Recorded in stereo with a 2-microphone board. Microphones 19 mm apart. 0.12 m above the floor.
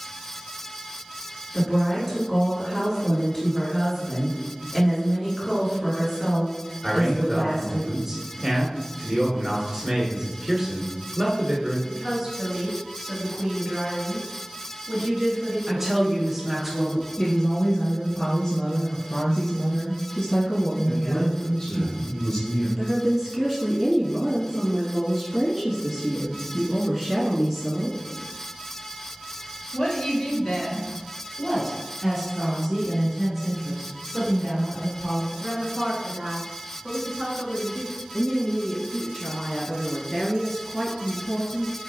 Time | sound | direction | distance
1.5 | a woman speaking | 10° left (ahead or behind) | 1.9 m
6.8 | a man speaking | 25° right (ahead or behind) | 1.4 m
11.9 | a woman speaking | 20° right (ahead or behind) | 1.9 m
15.7 | a woman speaking | 10° right (ahead or behind) | 1.6 m
17.2 | a woman speaking | 35° left (ahead or behind) | 1.9 m
20.9 | a man speaking | 25° left (ahead or behind) | 2.0 m
22.8 | a woman speaking | centre (ahead or behind) | 1.5 m
29.7 | a woman speaking | 50° left (ahead or behind) | 2.0 m
31.4 | a woman speaking | 10° right (ahead or behind) | 1.8 m
35.3 | a woman speaking | centre (ahead or behind) | 1.3 m
38.1 | a woman speaking | 25° left (ahead or behind) | 1.6 m